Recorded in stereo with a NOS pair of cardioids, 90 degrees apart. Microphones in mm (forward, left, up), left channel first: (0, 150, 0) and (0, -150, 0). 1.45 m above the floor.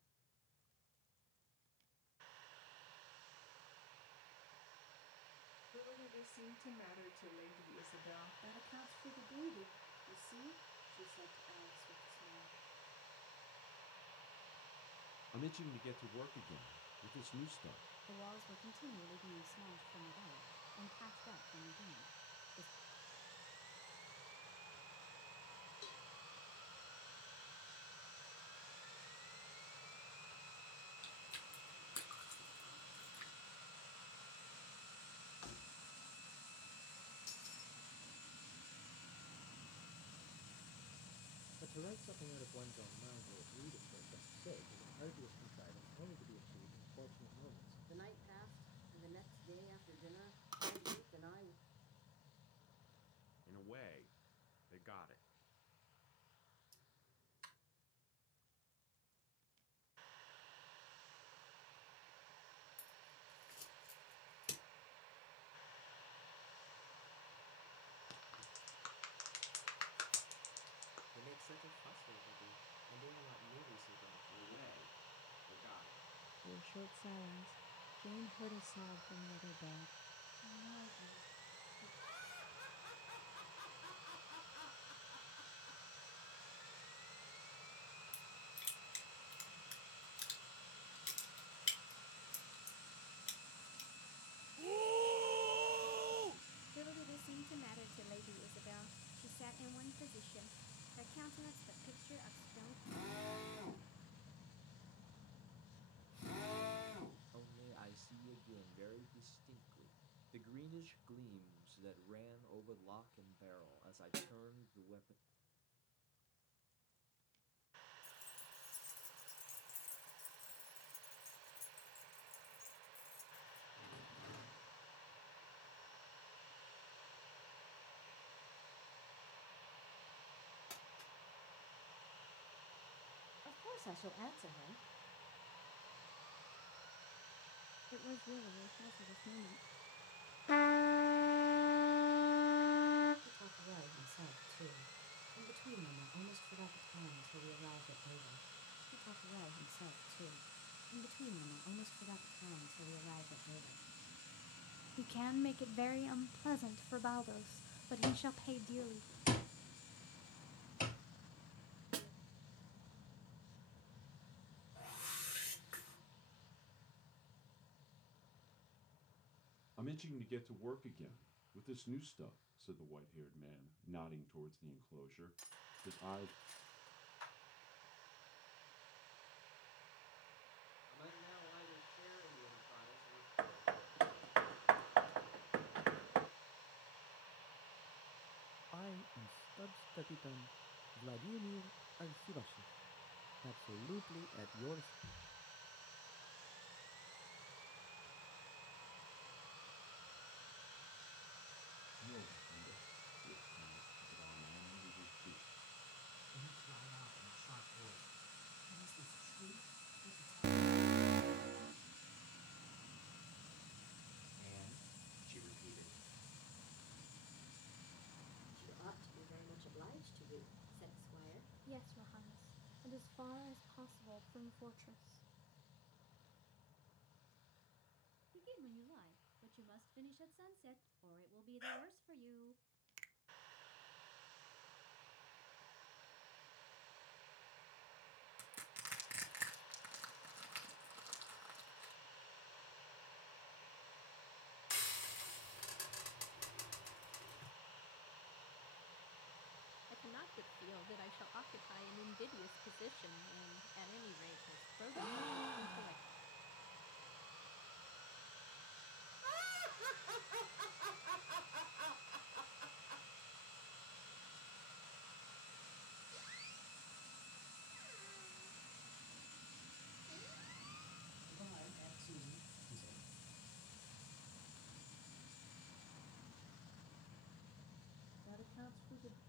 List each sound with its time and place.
5.7 s a woman speaking: 60° left, 5.5 m; by 8.3 s 70° left, 2 m
8.4 s a woman speaking: 25° right, 3 m
15.3 s a man speaking: 55° left, 1.0 m
18.1 s a woman speaking: 10° left, 1.1 m
25.8 s a cowbell: 70° left, 0.6 m
31.0 s chewing: 50° left, 4.5 m
35.4 s keys jangling: 60° left, 1.0 m
41.6 s a man speaking: 35° left, 0.8 m
47.9 s a man speaking: 45° right, 1.5 m
50.5 s tape being pulled: 15° right, 1.1 m
53.5 s a man speaking: 55° left, 0.8 m
56.7 s a pop: 30° right, 2 m
62.8 s scissors: 55° left, 4 m
68.1 s a crack: 60° left, 1.5 m
71.2 s a man speaking: 55° right, 1.3 m
74.3 s a man speaking: 55° left, 4 m
76.4 s a woman speaking: 25° left, 0.7 m
80.4 s a woman speaking: 50° left, 3.5 m
82.0 s laughter: 45° left, 3 m
88.1 s crushing: 45° left, 4 m
94.6 s a scream: 35° right, 0.8 m
96.8 s a woman speaking: 50° left, 0.7 m
102.8 s a drill: 60° left, 4 m
107.3 s a man speaking: 60° right, 0.9 m
114.1 s a snare drum: 35° right, 0.7 m
118.0 s keys jangling: 60° left, 1.5 m
123.8 s a rattle: 65° left, 5.5 m
130.7 s crumpling: 60° left, 4.5 m
133.4 s a woman speaking: 10° left, 1.7 m
137.9 s a woman speaking: 40° left, 0.5 m
140.5 s a trumpet: 35° left, 0.8 m
143.2 s a woman speaking: 60° right, 1.3 m
148.9 s a woman speaking: 60° left, 0.9 m
155.0 s a woman speaking: 55° left, 0.7 m
158.0 s an alarm clock: 25° left, 2.5 m
161.9 s a snare drum: 50° right, 0.9 m
164.8 s a whoosh: 65° left, 5.5 m
169.8 s a man speaking: straight ahead, 1.7 m
175.4 s cutlery clinking: 5° right, 2.5 m
177.2 s a clap: 60° left, 4.5 m
180.9 s a man speaking: 60° left, 4 m
183.4 s hammering: 50° right, 0.9 m
188.7 s a man speaking: 5° left, 0.5 m
195.0 s a thud: 15° left, 3 m
202.0 s a man speaking: 50° left, 2.0 m
206.3 s a man speaking: 60° left, 5.5 m
210.4 s an alarm: 35° right, 0.5 m
214.3 s a man speaking: 70° left, 4.5 m
218.6 s a woman speaking: 55° left, 4 m
221.7 s a woman speaking: 15° right, 2 m
228.3 s a woman speaking: 45° right, 1.2 m
231.6 s a dog barking: 50° left, 4.5 m
233.0 s a finger snap: 60° right, 0.5 m
238.4 s crushing: 5° right, 2.0 m
244.7 s frying: 40° left, 3.5 m
249.9 s a woman speaking: 60° left, 0.6 m
254.9 s a gasp: 5° left, 2.5 m
259.2 s laughter: 30° right, 2 m
266.1 s a squeak: 10° right, 1.1 m
271.3 s a man speaking: 65° left, 6.5 m
278.2 s a woman speaking: 20° left, 2.5 m